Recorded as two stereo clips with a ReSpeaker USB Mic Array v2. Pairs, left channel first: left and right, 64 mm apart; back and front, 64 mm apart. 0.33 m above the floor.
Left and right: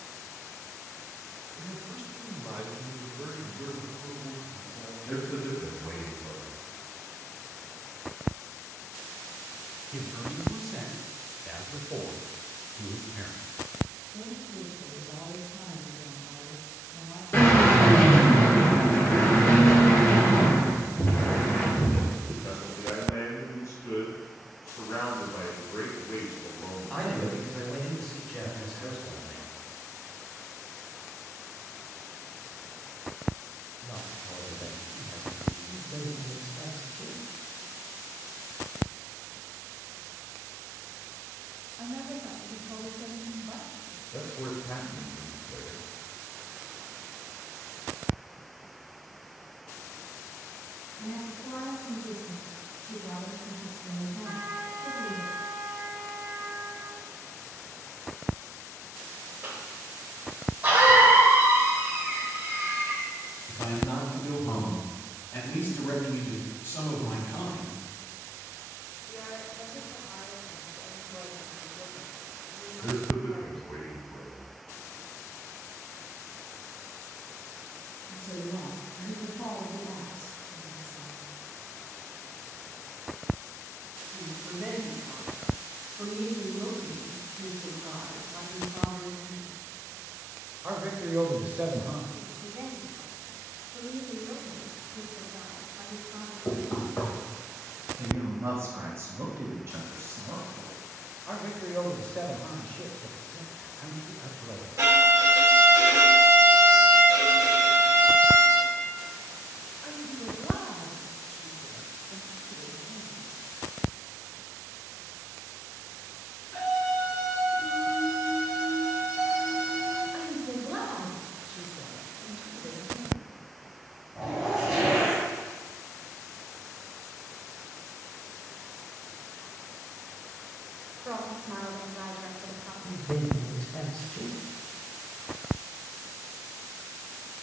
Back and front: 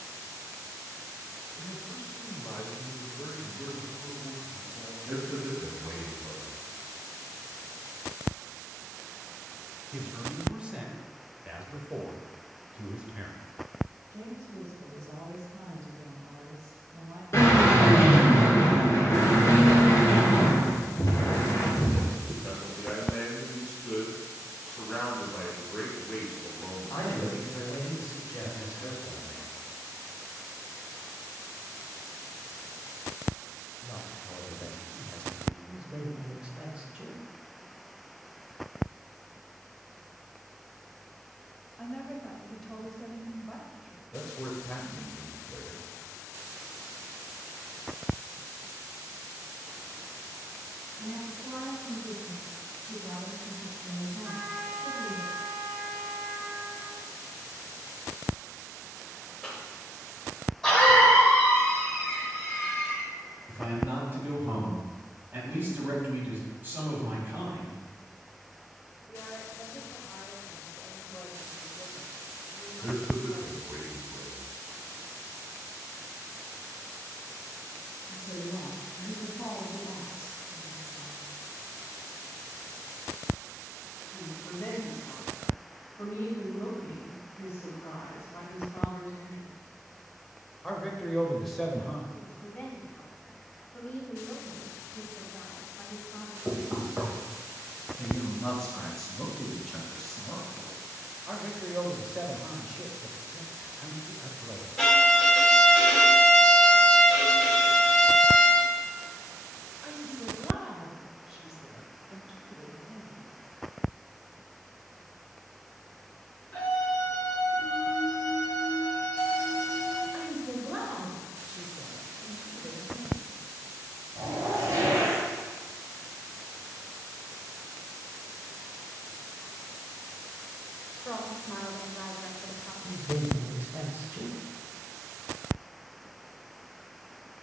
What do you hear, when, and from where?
1.6 s a man speaking: 165° left, 1.3 m
3.5 s a man speaking: 45° left, 2.5 m
5.0 s a man speaking: 40° left, 2.5 m
9.9 s a man speaking: straight ahead, 0.9 m
14.1 s a woman speaking: 30° left, 2.5 m
17.3 s a drill: 135° left, 3 m
22.4 s a man speaking: 100° left, 1.9 m
26.9 s a man speaking: 170° left, 2 m
33.8 s a man speaking: 145° left, 1.0 m
35.7 s a man speaking: 45° left, 1.4 m
41.8 s a woman speaking: 95° right, 1.2 m
44.1 s a man speaking: 110° left, 1.0 m
51.0 s a woman speaking: 60° left, 2.5 m
54.2 s a trumpet: 30° right, 2 m
59.4 s a cough: 110° right, 1.1 m
63.5 s a man speaking: 50° left, 2.5 m
69.1 s a woman speaking: 175° left, 1.2 m
72.8 s a man speaking: 65° left, 3 m
78.1 s a woman speaking: 140° left, 3 m
84.1 s a woman speaking: 160° right, 2.0 m
90.6 s a man speaking: 90° right, 0.9 m
92.1 s a woman speaking: 120° right, 2.5 m
96.5 s knocking: 65° left, 1.4 m
98.0 s a woman speaking: 100° right, 1.7 m
101.3 s a man speaking: 55° left, 1.0 m
104.8 s a violin: 105° right, 1.6 m
109.8 s a woman speaking: 65° left, 1.5 m
116.5 s a scream: 115° left, 2.5 m
120.1 s a woman speaking: 30° right, 1.3 m
124.2 s a zipper: 5° right, 2.5 m
131.1 s a woman speaking: 130° right, 1.0 m
132.8 s a man speaking: 30° left, 1.4 m